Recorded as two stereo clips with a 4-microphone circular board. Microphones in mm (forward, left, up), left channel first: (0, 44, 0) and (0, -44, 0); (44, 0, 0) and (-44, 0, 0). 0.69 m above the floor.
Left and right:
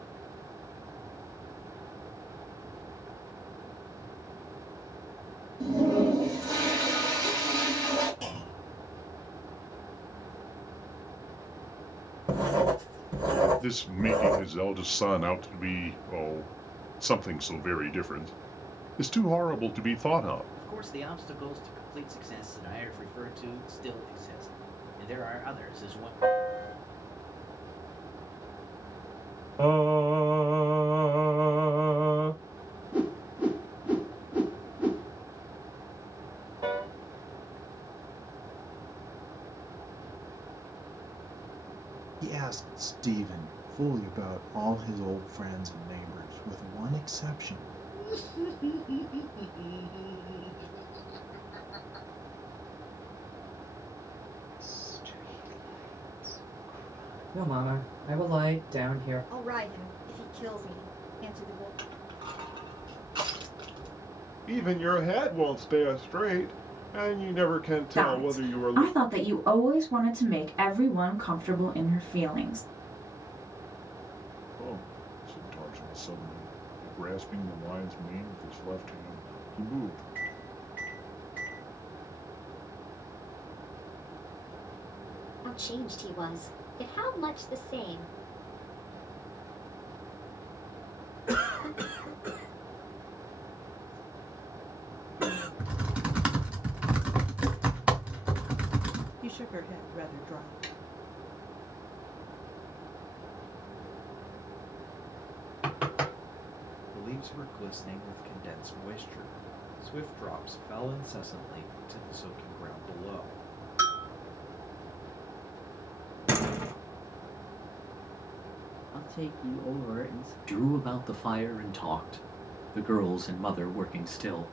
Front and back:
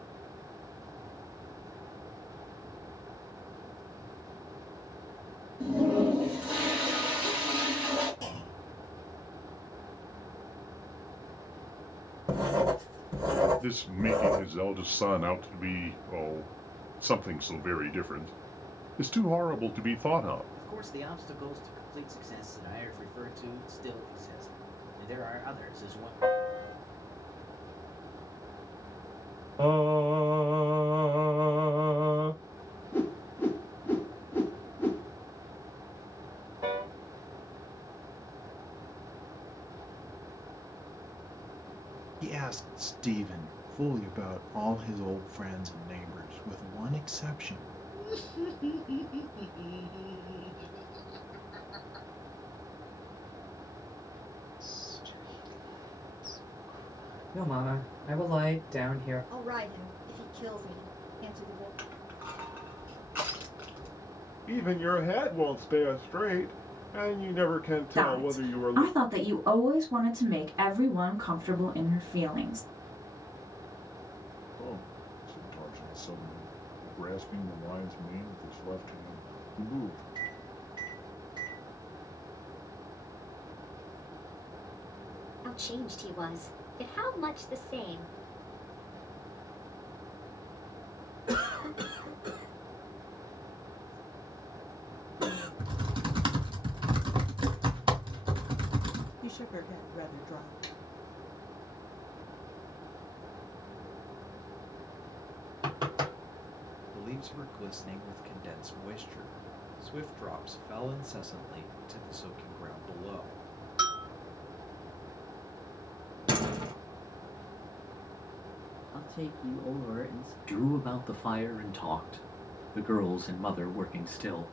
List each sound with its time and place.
5.6 s a toilet flushing: 110° right, 1.7 m
8.2 s a clunk: 5° left, 1.2 m
12.3 s writing: 130° right, 1.9 m
13.6 s a man speaking: 170° left, 0.5 m
20.6 s a man speaking: 165° right, 1.1 m
26.2 s a piano: 130° right, 2 m
29.6 s singing: 140° right, 1.2 m
32.9 s a whoosh: 30° right, 0.8 m
36.6 s a piano: 135° right, 1.7 m
42.2 s a man speaking: 100° right, 0.6 m
47.9 s laughter: 65° left, 1.1 m
54.6 s whispering: 150° right, 1.9 m
57.3 s a man speaking: 90° right, 1.0 m
59.3 s a woman speaking: 170° right, 2 m
61.8 s crushing: 115° right, 1.6 m
64.5 s a man speaking: 5° left, 0.8 m
68.0 s a woman speaking: 125° right, 2.5 m
74.6 s a man speaking: straight ahead, 0.7 m
80.2 s a microwave: 160° right, 1.3 m
85.4 s a woman speaking: 65° left, 1.0 m
91.3 s a cough: 155° right, 1.7 m
95.6 s typing on a keyboard: 165° right, 0.9 m
99.2 s a woman speaking: 25° right, 0.8 m
100.6 s tapping: 10° left, 1.2 m
105.6 s knocking: 165° right, 1.4 m
106.9 s a man speaking: 115° left, 0.8 m
113.8 s a bell: 150° right, 1.3 m
116.3 s a door slam: 150° right, 1.0 m
118.9 s a man speaking: 40° left, 0.7 m
120.5 s a man speaking: 30° left, 0.9 m